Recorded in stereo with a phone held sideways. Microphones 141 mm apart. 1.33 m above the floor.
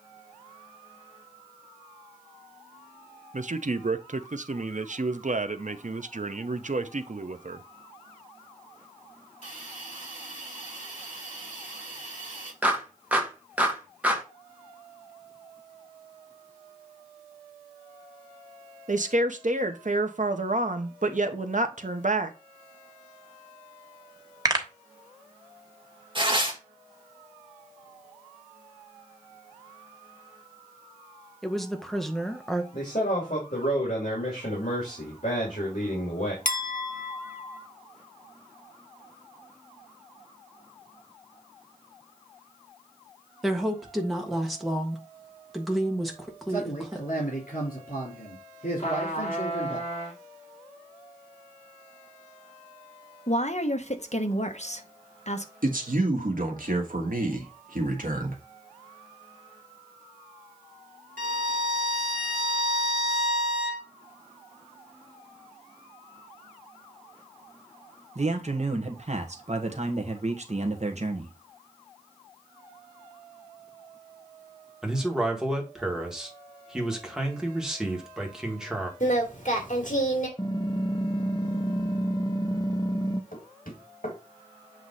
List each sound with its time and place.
3.3 s a man speaking: 60° right (ahead or behind), 0.6 m
9.4 s a hiss: 55° left (ahead or behind), 5.5 m
12.6 s a clap: 10° right (ahead or behind), 1.5 m
18.9 s a woman speaking: 65° right (ahead or behind), 0.9 m
24.4 s a pop: 25° right (ahead or behind), 1.2 m
26.1 s tearing paper: 35° right (ahead or behind), 1.4 m
31.4 s a woman speaking: centre (ahead or behind), 0.9 m
32.7 s a man speaking: 65° left (ahead or behind), 2.5 m
36.5 s a clink: 75° left (ahead or behind), 1.2 m
43.4 s a woman speaking: centre (ahead or behind), 1.4 m
46.5 s a man speaking: 75° left (ahead or behind), 3.5 m
48.8 s a trumpet: 50° left (ahead or behind), 1.8 m
53.3 s a woman speaking: 55° left (ahead or behind), 0.9 m
55.6 s a man speaking: 75° right (ahead or behind), 1.4 m
61.2 s a violin: 75° right (ahead or behind), 1.8 m
68.2 s a man speaking: 55° right (ahead or behind), 1.2 m
74.8 s a man speaking: 5° right (ahead or behind), 1.8 m
79.0 s singing: 65° left (ahead or behind), 1.8 m
80.4 s typing on a keyboard: 30° left (ahead or behind), 0.6 m
83.3 s knocking: 75° left (ahead or behind), 2 m